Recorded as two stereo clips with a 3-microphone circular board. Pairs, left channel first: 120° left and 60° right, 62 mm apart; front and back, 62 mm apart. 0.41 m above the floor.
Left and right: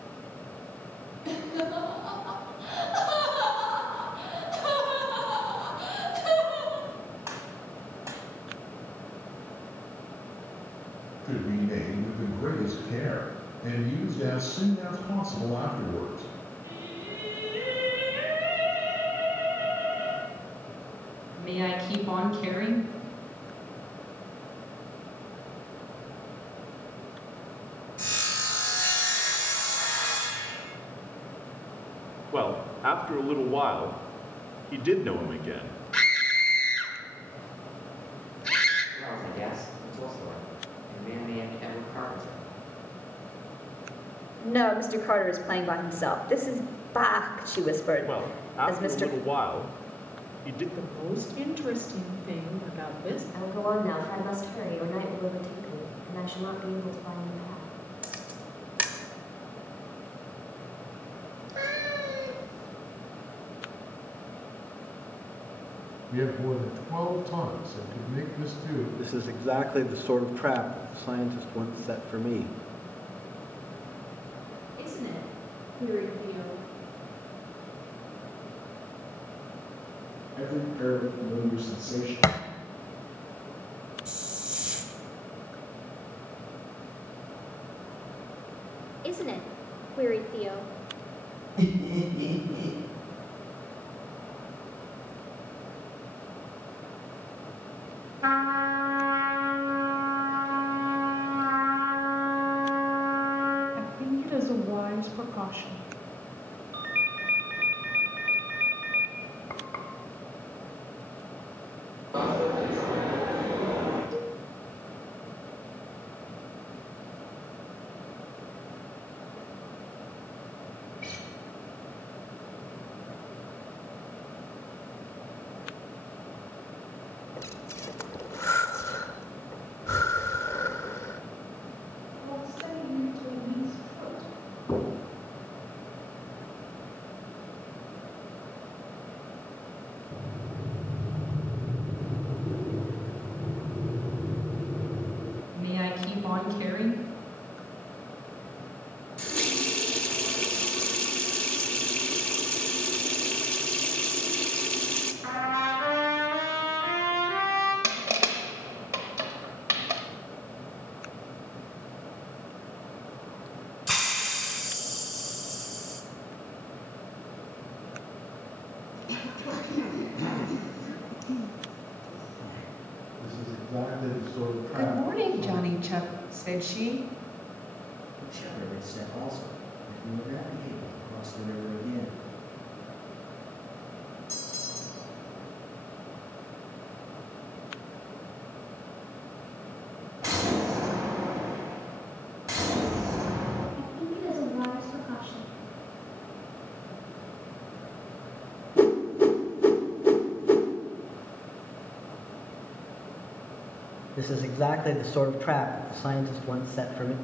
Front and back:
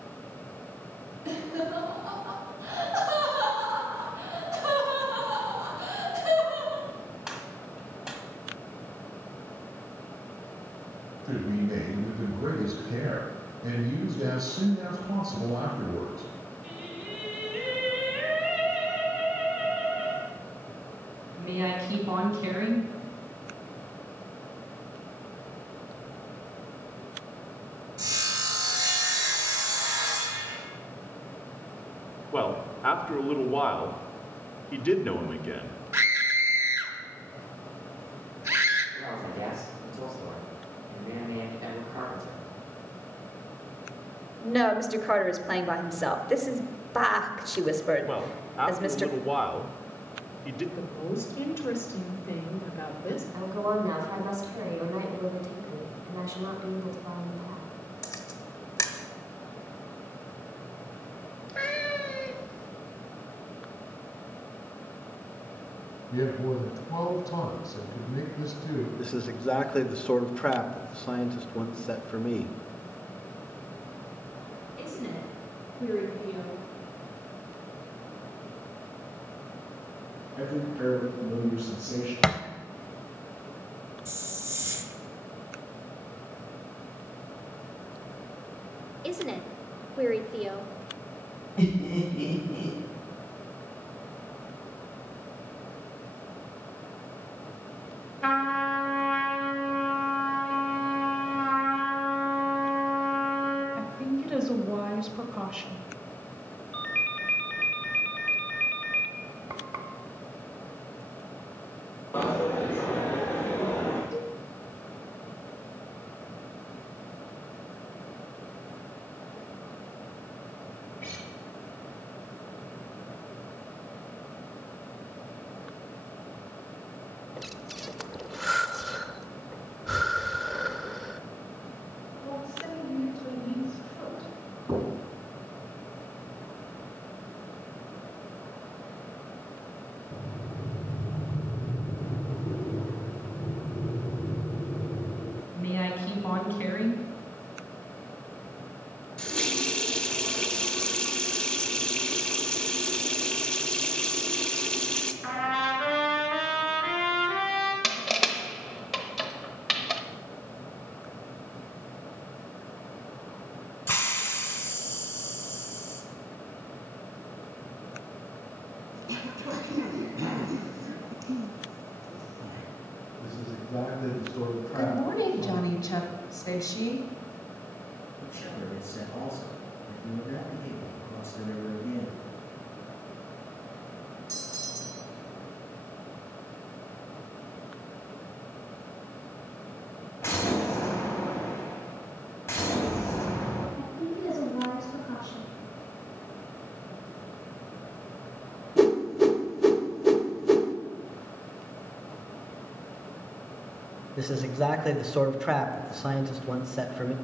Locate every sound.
1.2 s laughter: 150° right, 5 m
7.3 s a gunshot: 100° right, 1.6 m
11.2 s a man speaking: 165° left, 6.5 m
16.6 s singing: 110° right, 3.5 m
21.4 s a woman speaking: 145° right, 4.5 m
28.0 s sawing: straight behind, 3.5 m
32.3 s a man speaking: 30° right, 1.1 m
35.9 s a scream: 170° right, 1.4 m
39.0 s a man speaking: 165° right, 6.5 m
44.4 s a woman speaking: 90° left, 0.8 m
48.1 s a man speaking: 85° left, 0.7 m
50.8 s a woman speaking: 15° right, 1.4 m
53.3 s a woman speaking: 175° left, 3 m
58.0 s a camera shutter: straight ahead, 1.0 m
61.5 s a cat meowing: 75° right, 1.2 m
66.1 s a man speaking: 10° right, 3 m
69.0 s a man speaking: 55° right, 0.8 m
74.8 s a woman speaking: 90° right, 4.5 m
80.4 s a man speaking: 130° right, 3.5 m
82.2 s a thud: 80° left, 0.6 m
84.0 s a hiss: 135° right, 0.9 m
89.0 s a woman speaking: 115° left, 0.8 m
91.6 s laughter: 60° right, 3 m
98.2 s a trumpet: 80° right, 1.9 m
103.8 s a woman speaking: 105° right, 1.6 m
106.7 s a ringtone: 60° right, 1.0 m
109.5 s frying: 160° left, 0.9 m
112.1 s a dropped coin: 60° right, 3 m
114.1 s a cowbell: 40° right, 3.5 m
121.0 s a guitar: 65° right, 6.5 m
127.4 s breathing: 90° left, 0.5 m
132.2 s a woman speaking: 80° right, 5.5 m
134.7 s knocking: 165° left, 3 m
140.1 s breathing: 30° left, 0.7 m
145.5 s a woman speaking: 60° right, 3 m
149.2 s a running tap: 60° left, 0.8 m
155.2 s a trumpet: 100° right, 3 m
157.8 s crushing: 90° right, 1.0 m
163.9 s a hiss: 25° left, 1.3 m
168.9 s throat clearing: 155° left, 2 m
173.2 s a man speaking: 40° right, 3.5 m
174.8 s a woman speaking: 10° right, 2 m
178.2 s a man speaking: 55° right, 5.5 m
184.3 s a bell: 170° left, 1.5 m
190.2 s an explosion: 45° right, 3 m
193.8 s a woman speaking: straight ahead, 3 m
198.8 s a whoosh: 90° left, 0.8 m
204.2 s a man speaking: 115° left, 1.1 m